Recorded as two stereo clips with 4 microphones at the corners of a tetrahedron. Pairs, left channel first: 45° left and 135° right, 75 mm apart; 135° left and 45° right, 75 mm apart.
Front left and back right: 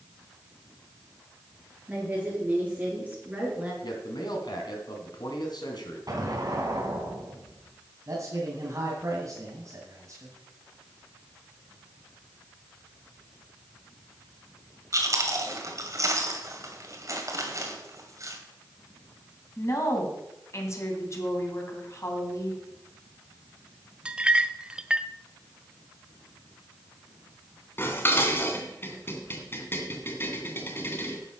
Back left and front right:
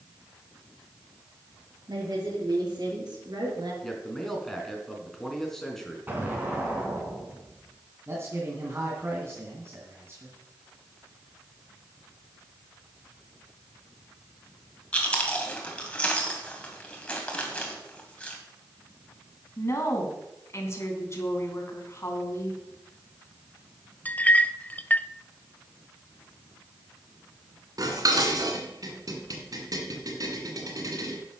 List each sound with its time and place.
1.9 s a woman speaking: 65° right, 6.5 m
3.8 s a man speaking: 50° left, 3 m
6.1 s an explosion: 110° right, 3 m
8.1 s a man speaking: 95° right, 2.5 m
14.9 s chewing: 155° right, 2 m
19.6 s a woman speaking: 90° left, 3 m
24.1 s a clink: 165° left, 0.6 m
27.8 s dishes clattering: 15° right, 2 m